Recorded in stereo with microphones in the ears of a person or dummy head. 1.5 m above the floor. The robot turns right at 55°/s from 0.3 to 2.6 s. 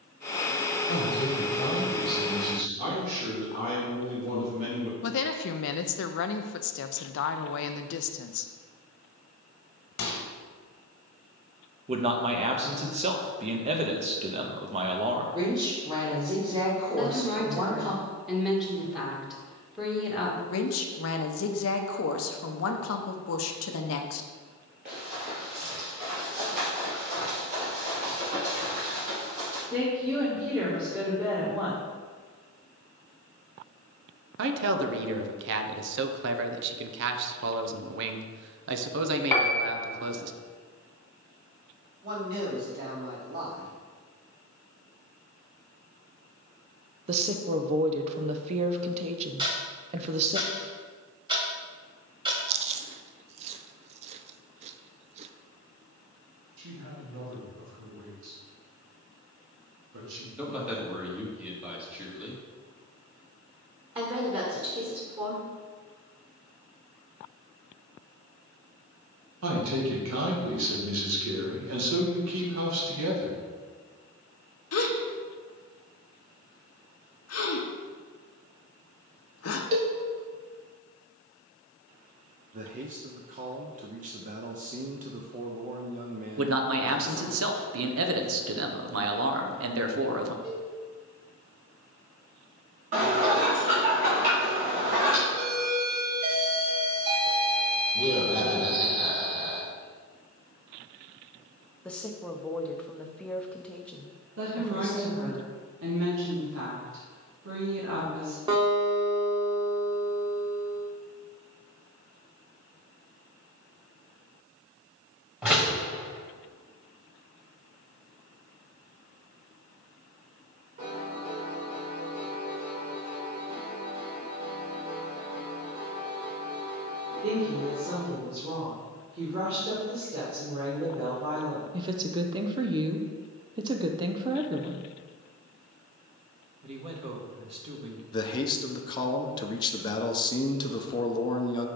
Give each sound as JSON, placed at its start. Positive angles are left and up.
{"t": 0.9, "sound": "a man speaking", "azimuth_deg": 115, "distance_m": 1.5}
{"t": 2.8, "sound": "a man speaking", "side_deg": -45, "distance_m": 2.0}
{"t": 5.0, "sound": "a woman speaking", "side_deg": 70, "distance_m": 0.5}
{"t": 10.0, "sound": "a microwave", "side_deg": 60, "distance_m": 1.5}
{"t": 11.9, "sound": "a man speaking", "side_deg": -40, "distance_m": 0.7}
{"t": 15.3, "sound": "a woman speaking", "side_deg": -25, "distance_m": 2.5}
{"t": 17.0, "sound": "a woman speaking", "side_deg": 0, "distance_m": 1.7}
{"t": 20.5, "sound": "a woman speaking", "side_deg": 85, "distance_m": 0.8}
{"t": 24.9, "sound": "running footsteps", "side_deg": -45, "distance_m": 2.0}
{"t": 29.7, "sound": "a woman speaking", "side_deg": -5, "distance_m": 2.0}
{"t": 34.4, "sound": "a man speaking", "side_deg": -65, "distance_m": 0.6}
{"t": 39.3, "sound": "a piano", "side_deg": 10, "distance_m": 2.0}
{"t": 42.0, "sound": "a man speaking", "side_deg": -60, "distance_m": 2.0}
{"t": 47.1, "sound": "a woman speaking", "side_deg": -35, "distance_m": 0.6}
{"t": 49.4, "sound": "ticking", "side_deg": -30, "distance_m": 0.9}
{"t": 52.5, "sound": "chewing", "side_deg": -35, "distance_m": 0.5}
{"t": 56.6, "sound": "a man speaking", "side_deg": -75, "distance_m": 2.0}
{"t": 60.4, "sound": "a man speaking", "side_deg": -5, "distance_m": 1.6}
{"t": 64.0, "sound": "a woman speaking", "side_deg": -30, "distance_m": 1.3}
{"t": 69.4, "sound": "a man speaking", "side_deg": -80, "distance_m": 1.8}
{"t": 74.7, "sound": "a gasp", "side_deg": 75, "distance_m": 0.9}
{"t": 79.7, "sound": "a cowbell", "side_deg": -35, "distance_m": 2.0}
{"t": 82.5, "sound": "a man speaking", "side_deg": -45, "distance_m": 0.6}
{"t": 86.4, "sound": "a man speaking", "side_deg": -70, "distance_m": 0.9}
{"t": 90.4, "sound": "a cowbell", "side_deg": -20, "distance_m": 1.4}
{"t": 92.9, "sound": "dishes clattering", "side_deg": -50, "distance_m": 1.9}
{"t": 95.4, "sound": "a doorbell", "side_deg": -30, "distance_m": 1.4}
{"t": 101.8, "sound": "a woman speaking", "side_deg": 5, "distance_m": 0.6}
{"t": 104.4, "sound": "a woman speaking", "side_deg": -70, "distance_m": 1.9}
{"t": 108.5, "sound": "a guitar", "side_deg": -25, "distance_m": 1.2}
{"t": 115.4, "sound": "a door slam", "side_deg": -10, "distance_m": 1.3}
{"t": 120.8, "sound": "a piano", "side_deg": -55, "distance_m": 2.5}
{"t": 127.2, "sound": "a woman speaking", "side_deg": -35, "distance_m": 1.4}
{"t": 131.7, "sound": "a woman speaking", "side_deg": -25, "distance_m": 0.6}
{"t": 136.6, "sound": "a man speaking", "side_deg": -35, "distance_m": 0.9}
{"t": 138.1, "sound": "a man speaking", "side_deg": 25, "distance_m": 0.8}